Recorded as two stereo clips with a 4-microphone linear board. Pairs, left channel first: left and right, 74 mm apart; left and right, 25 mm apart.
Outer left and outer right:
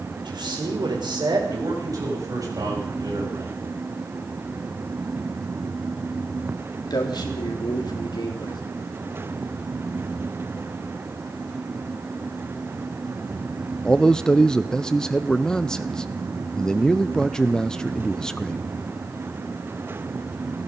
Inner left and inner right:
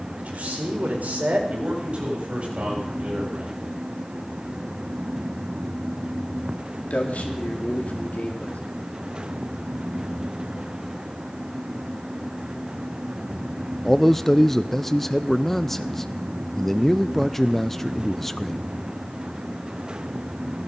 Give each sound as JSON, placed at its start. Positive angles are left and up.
{"t": 0.2, "sound": "a man speaking", "side_deg": -90, "distance_m": 5.0}
{"t": 1.5, "sound": "a man speaking", "side_deg": -50, "distance_m": 8.0}
{"t": 6.9, "sound": "a man speaking", "side_deg": 70, "distance_m": 3.5}
{"t": 13.8, "sound": "a man speaking", "side_deg": 10, "distance_m": 0.5}